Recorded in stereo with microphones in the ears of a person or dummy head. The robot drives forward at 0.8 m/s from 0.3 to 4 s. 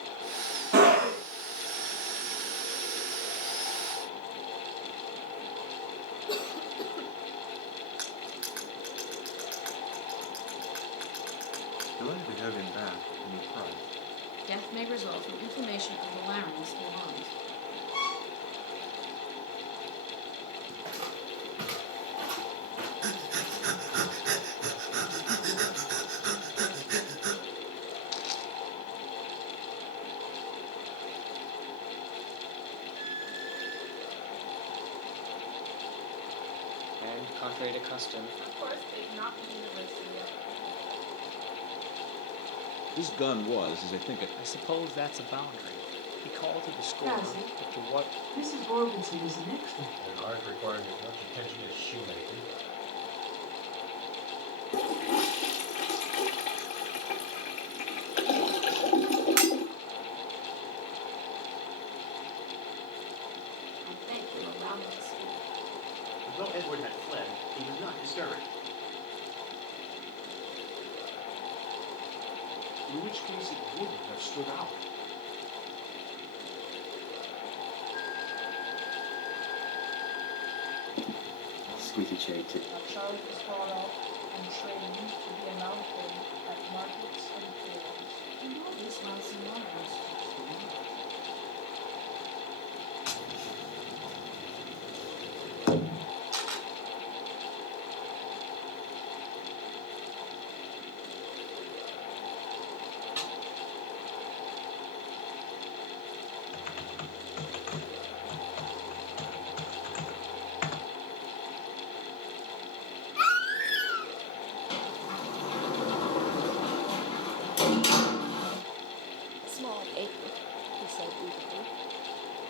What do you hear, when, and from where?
0.7 s a scream: 55° right (ahead or behind), 2 m; by 1.2 s 45° right (ahead or behind), 2.5 m
6.3 s a cough: 25° left (ahead or behind), 1.5 m
8.0 s cutlery clinking: 5° right (ahead or behind), 3.5 m
12.0 s a man speaking: 60° left (ahead or behind), 1.5 m
14.5 s a woman speaking: 60° left (ahead or behind), 2.0 m
17.9 s a violin: 25° left (ahead or behind), 4 m
20.7 s footsteps: 30° right (ahead or behind), 7 m; by 24.0 s 50° right (ahead or behind), 5 m
23.0 s breathing: 55° right (ahead or behind), 1.4 m
28.1 s crushing: 55° left (ahead or behind), 1.6 m
33.0 s a squeak: 35° right (ahead or behind), 3 m
37.0 s a man speaking: 30° right (ahead or behind), 1.6 m
38.4 s a woman speaking: 30° right (ahead or behind), 5 m
43.0 s a man speaking: 45° left (ahead or behind), 0.7 m
44.4 s a man speaking: 55° left (ahead or behind), 0.8 m
47.0 s a woman speaking: 10° right (ahead or behind), 5 m
50.0 s a man speaking: 25° right (ahead or behind), 5.5 m
54.7 s a toilet flushing: 40° left (ahead or behind), 1.0 m
59.4 s breaking glass: 55° right (ahead or behind), 5 m
63.9 s a woman speaking: 50° right (ahead or behind), 4 m
66.3 s a man speaking: 15° left (ahead or behind), 4 m
72.9 s a man speaking: 25° left (ahead or behind), 3 m
77.9 s a flute: 40° left (ahead or behind), 2.5 m
80.9 s a squeak: 65° left (ahead or behind), 1.4 m
82.7 s a woman speaking: 20° right (ahead or behind), 5.5 m
88.4 s a woman speaking: 65° right (ahead or behind), 1.9 m
93.1 s tapping: 65° left (ahead or behind), 3 m
96.3 s a camera shutter: 15° right (ahead or behind), 3 m
103.2 s a snare drum: 10° right (ahead or behind), 5 m
106.5 s typing on a keyboard: 45° left (ahead or behind), 0.8 m
113.2 s a baby crying: 75° left (ahead or behind), 5.5 m
114.7 s a sliding door: 30° left (ahead or behind), 1.7 m
119.4 s a woman speaking: 25° right (ahead or behind), 0.6 m